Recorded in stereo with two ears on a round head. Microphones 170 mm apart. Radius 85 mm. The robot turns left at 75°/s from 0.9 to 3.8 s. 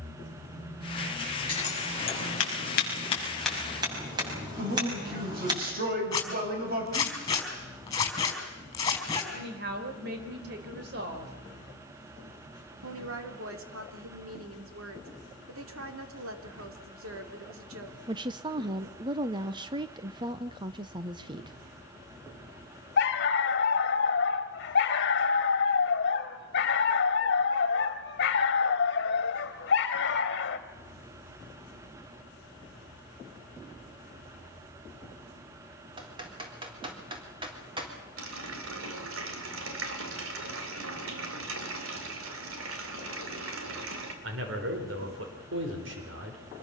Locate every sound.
1.5 s scissors: 30° left (ahead or behind), 6.5 m; by 5.6 s 25° right (ahead or behind), 6.5 m
4.6 s a man speaking: 50° right (ahead or behind), 8 m
6.1 s a zipper: 20° left (ahead or behind), 4.5 m
9.3 s a woman speaking: 60° right (ahead or behind), 4 m
12.8 s a woman speaking: 80° right, 3.5 m
18.1 s a woman speaking: 25° right (ahead or behind), 0.8 m
23.0 s a dog barking: 60° left (ahead or behind), 1.6 m
36.0 s typing on a keyboard: 25° right (ahead or behind), 4 m
38.2 s a running tap: 80° right, 3.5 m
44.2 s a man speaking: 70° right (ahead or behind), 4 m